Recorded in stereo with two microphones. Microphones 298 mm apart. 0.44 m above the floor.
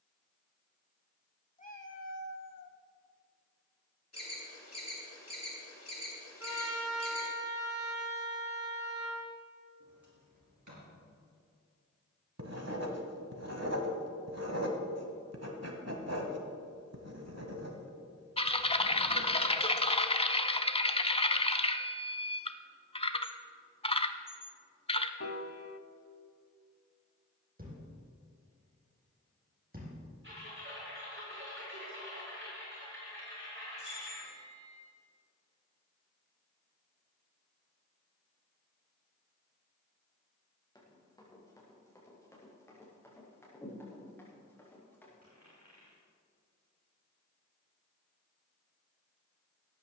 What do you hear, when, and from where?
1.6 s a cat meowing: 25° left (ahead or behind), 1.0 m; by 2.8 s 70° left (ahead or behind), 0.9 m
4.1 s an alarm: 55° left (ahead or behind), 4 m
6.4 s a trumpet: 55° left (ahead or behind), 2.5 m
9.8 s a sliding door: 75° right (ahead or behind), 4 m
12.4 s writing: 60° right (ahead or behind), 1.5 m
18.4 s typing on a keyboard: 20° left (ahead or behind), 0.7 m
25.2 s a piano: 50° left (ahead or behind), 0.6 m
27.6 s a thud: 30° right (ahead or behind), 3.5 m
30.2 s typing on a keyboard: 40° right (ahead or behind), 6 m
33.8 s keys jangling: 80° left, 4 m
40.8 s running footsteps: 10° left (ahead or behind), 4.5 m; by 45.1 s 5° left (ahead or behind), 6.5 m
45.2 s a dropped coin: 60° right (ahead or behind), 4.5 m